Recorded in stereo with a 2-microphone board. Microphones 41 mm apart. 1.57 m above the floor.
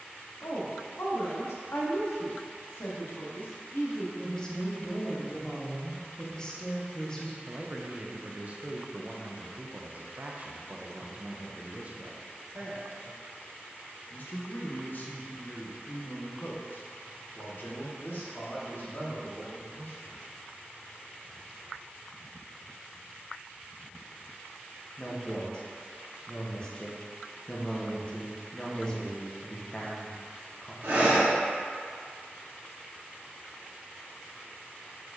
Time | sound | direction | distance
0.4 | a woman speaking | 80° left | 1.0 m
4.2 | a woman speaking | 20° left (ahead or behind) | 0.9 m
7.5 | a man speaking | 35° right (ahead or behind) | 0.5 m
12.5 | a man speaking | 80° right | 1.5 m
14.1 | a man speaking | 50° left (ahead or behind) | 0.8 m
18.0 | a man speaking | 55° left (ahead or behind) | 1.3 m
25.0 | a man speaking | 20° left (ahead or behind) | 0.8 m
30.8 | breathing | 55° right (ahead or behind) | 1.1 m